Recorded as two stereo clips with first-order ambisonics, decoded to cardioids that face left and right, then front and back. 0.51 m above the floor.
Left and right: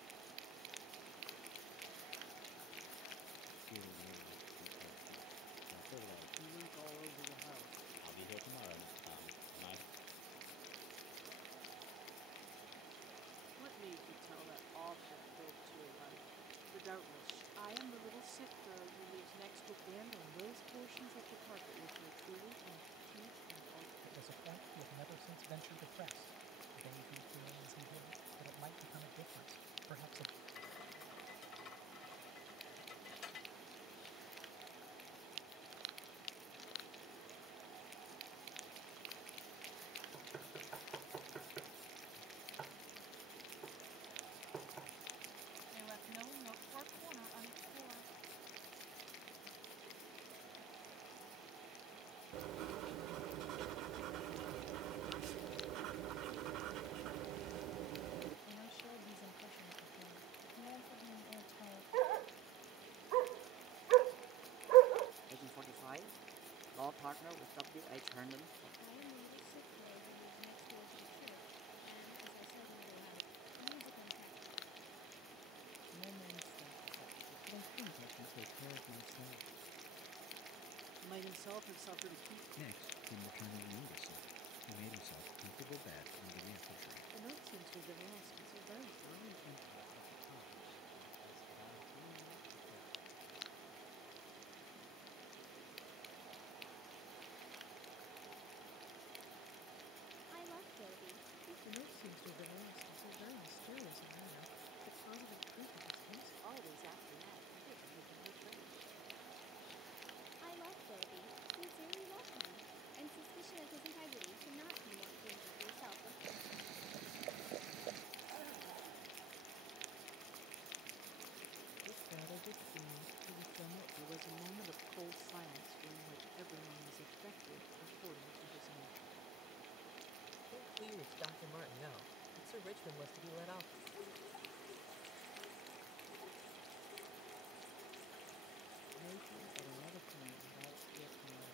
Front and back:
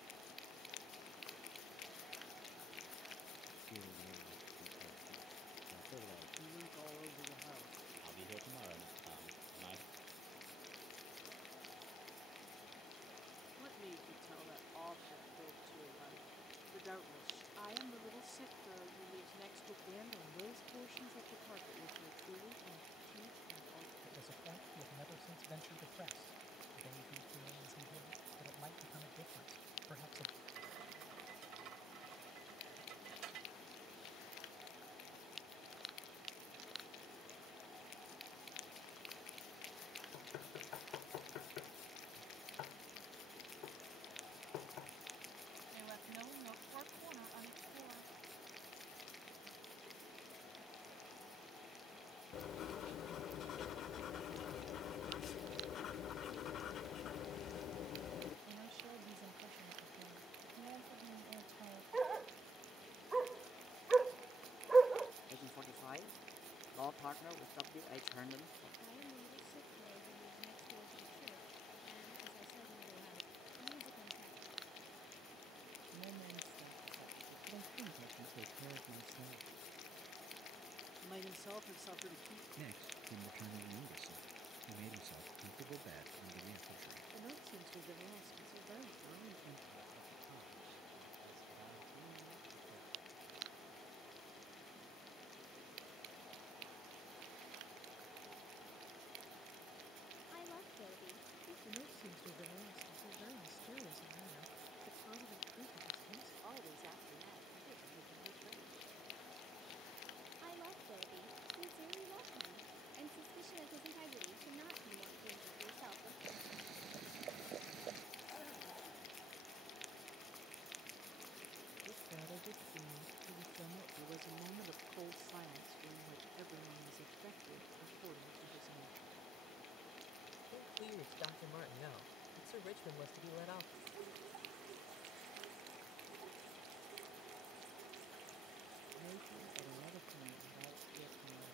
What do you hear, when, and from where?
3.7 s a man speaking: 65° left
6.4 s a man speaking: 75° left
8.0 s a man speaking: 110° left
13.6 s a woman speaking: 90° right
17.6 s a woman speaking: 90° right
19.9 s a woman speaking: 65° right
24.0 s a man speaking: 90° right
30.4 s a rattle: 145° left
40.1 s knocking: 20° right
45.7 s a woman speaking: 155° right
52.3 s writing: 55° right
58.5 s a woman speaking: 135° left
61.9 s a dog barking: 105° right
65.3 s a man speaking: 35° right
68.8 s a woman speaking: 75° left
75.9 s a woman speaking: 170° left
77.5 s a woman speaking: 130° left
81.0 s a man speaking: 90° right
82.6 s a man speaking: 130° left
87.1 s a woman speaking: 140° right
89.0 s a man speaking: 130° left
100.3 s a woman speaking: 25° right
101.7 s a woman speaking: 85° left
106.4 s a woman speaking: 120° right
110.4 s a woman speaking: 175° left
116.2 s boiling: 125° right
118.2 s a zipper: 80° right
121.8 s a woman speaking: 105° left
124.0 s a woman speaking: 170° right
130.5 s a man speaking: 5° left
133.7 s dripping: 140° left
139.0 s a woman speaking: 145° left